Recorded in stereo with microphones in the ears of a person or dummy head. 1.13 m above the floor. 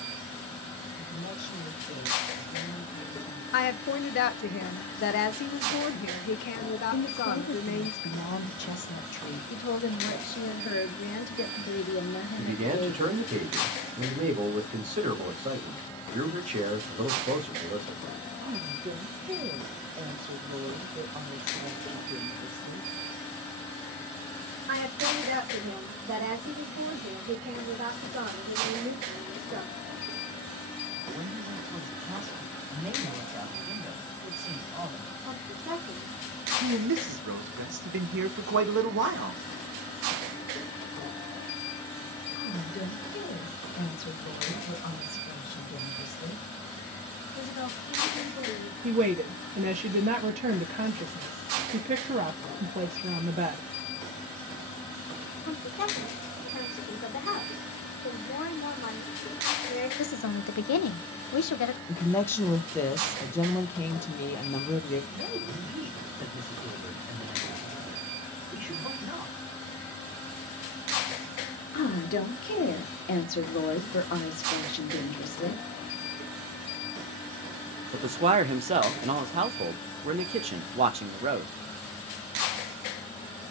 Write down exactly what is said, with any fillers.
I have pointed out to him that as he was born here, he can, without the sun, remain beyond the chestnut tree. He told him what she and her ran to get the baby and let him. He began to turn the pages when Mabel, with considerable excitement, drew her chair a little closer to listen to her. "I don't care," answered Lily, her eyes glancing dangerously. I have pointed out to him that as he was born here, he can, without the sun, remain neutral in the stone. When he went towards the castle, Mabel looked out the window. It seemed odd. What exactly? He and Missus Rosebreast have been here for quite a little while. "I don't care," answered Lily, her eyes flashing dangerously. Isabel couldn't believe. He waited, and as she did not return to consciousness, he picked her up and placed her on the bed. "What's the second? Terms of the house. There's more and more money to see. This is only the beginning. We shall get a..." "In connection with this, a gentleman came to me a number of years..." "No, indeed," said Missus Gilbert, and then together. "We should hope not." "I don't care," answered Lloyd, her eyes flashing dangerously. But the squire himself and all his household were in the kitchen watching the road.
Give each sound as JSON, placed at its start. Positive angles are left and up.
{"t": 1.0, "sound": "a woman speaking", "side_deg": 60, "distance_m": 1.6}
{"t": 3.5, "sound": "a woman speaking", "side_deg": 55, "distance_m": 0.5}
{"t": 6.9, "sound": "a woman speaking", "side_deg": 60, "distance_m": 1.1}
{"t": 9.5, "sound": "a woman speaking", "side_deg": 45, "distance_m": 0.8}
{"t": 12.4, "sound": "a man speaking", "side_deg": -35, "distance_m": 1.6}
{"t": 18.4, "sound": "a woman speaking", "side_deg": -25, "distance_m": 0.8}
{"t": 24.7, "sound": "a woman speaking", "side_deg": -40, "distance_m": 1.4}
{"t": 31.1, "sound": "a man speaking", "side_deg": -5, "distance_m": 2.5}
{"t": 35.2, "sound": "a woman speaking", "side_deg": -15, "distance_m": 2.0}
{"t": 36.6, "sound": "a man speaking", "side_deg": -60, "distance_m": 0.9}
{"t": 42.4, "sound": "a woman speaking", "side_deg": 55, "distance_m": 1.8}
{"t": 47.4, "sound": "a woman speaking", "side_deg": 50, "distance_m": 1.8}
{"t": 48.8, "sound": "a woman speaking", "side_deg": -35, "distance_m": 0.6}
{"t": 55.4, "sound": "a woman speaking", "side_deg": 50, "distance_m": 1.7}
{"t": 60.0, "sound": "a woman speaking", "side_deg": 80, "distance_m": 0.6}
{"t": 61.9, "sound": "a woman speaking", "side_deg": 15, "distance_m": 0.7}
{"t": 65.1, "sound": "a man speaking", "side_deg": -10, "distance_m": 2.0}
{"t": 71.7, "sound": "a woman speaking", "side_deg": 50, "distance_m": 1.3}
{"t": 77.9, "sound": "a man speaking", "side_deg": -35, "distance_m": 0.5}